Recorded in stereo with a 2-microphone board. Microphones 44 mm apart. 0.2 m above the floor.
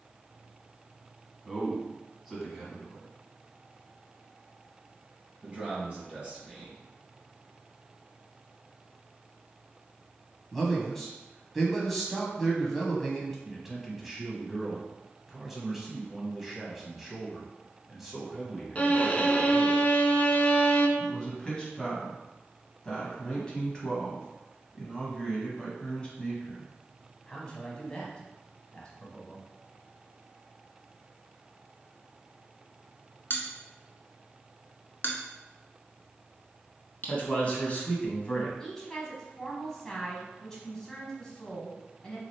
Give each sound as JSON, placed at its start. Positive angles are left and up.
{"t": 1.4, "sound": "a man speaking", "side_deg": 0, "distance_m": 1.3}
{"t": 5.4, "sound": "a man speaking", "side_deg": -30, "distance_m": 1.8}
{"t": 10.5, "sound": "a man speaking", "side_deg": 5, "distance_m": 1.1}
{"t": 13.4, "sound": "a man speaking", "side_deg": -5, "distance_m": 1.0}
{"t": 18.8, "sound": "a violin", "side_deg": 35, "distance_m": 0.5}
{"t": 21.0, "sound": "a man speaking", "side_deg": 20, "distance_m": 1.4}
{"t": 27.3, "sound": "a man speaking", "side_deg": 20, "distance_m": 1.0}
{"t": 33.3, "sound": "a bell", "side_deg": 55, "distance_m": 0.8}
{"t": 37.1, "sound": "a man speaking", "side_deg": 30, "distance_m": 1.2}
{"t": 38.6, "sound": "a woman speaking", "side_deg": 10, "distance_m": 1.1}